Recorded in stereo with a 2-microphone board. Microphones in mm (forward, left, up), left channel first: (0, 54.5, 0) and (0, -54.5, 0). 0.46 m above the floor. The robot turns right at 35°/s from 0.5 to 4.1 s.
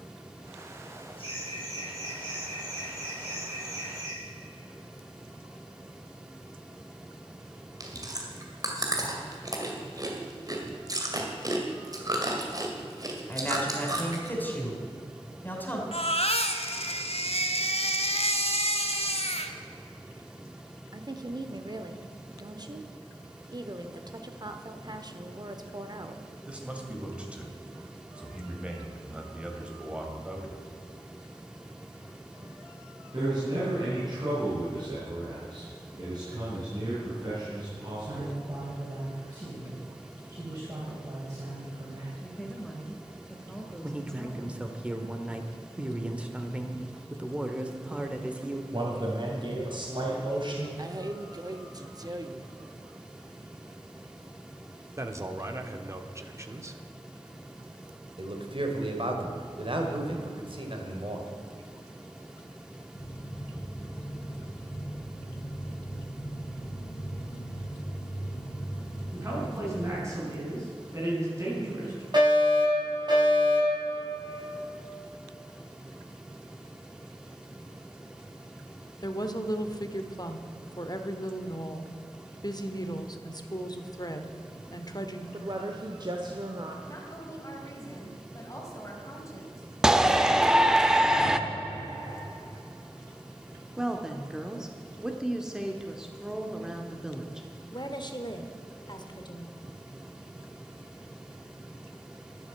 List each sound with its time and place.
1.2 s laughter: 120° left, 4 m; by 4.2 s 140° right, 4 m
7.8 s chewing: 35° right (ahead or behind), 2 m
13.3 s a man speaking: 20° left (ahead or behind), 3 m
15.9 s a baby crying: 75° left (ahead or behind), 1.0 m
20.9 s a woman speaking: 40° right (ahead or behind), 1.2 m
26.4 s a man speaking: 10° right (ahead or behind), 2.5 m
33.1 s a man speaking: 45° right (ahead or behind), 4.5 m
38.0 s a man speaking: 35° right (ahead or behind), 3 m
42.2 s a woman speaking: 5° left (ahead or behind), 1.5 m
43.8 s a man speaking: 10° right (ahead or behind), 1.5 m
48.7 s a man speaking: 50° right (ahead or behind), 2.5 m
50.8 s a man speaking: 40° right (ahead or behind), 1.0 m
55.0 s a man speaking: 25° right (ahead or behind), 1.0 m
58.2 s a man speaking: 60° right (ahead or behind), 2 m
63.0 s footsteps: 35° left (ahead or behind), 3 m; by 70.1 s 50° left (ahead or behind), 2.5 m
69.1 s a man speaking: 30° right (ahead or behind), 5 m
72.1 s a fire alarm: 45° right (ahead or behind), 6.5 m
79.0 s a woman speaking: 40° left (ahead or behind), 1.2 m
85.3 s a woman speaking: 45° right (ahead or behind), 1.1 m
86.9 s a woman speaking: 30° left (ahead or behind), 3.5 m
89.8 s a shout: 5° right (ahead or behind), 0.9 m
93.8 s a woman speaking: 5° right (ahead or behind), 1.2 m
97.7 s a woman speaking: 45° left (ahead or behind), 1.4 m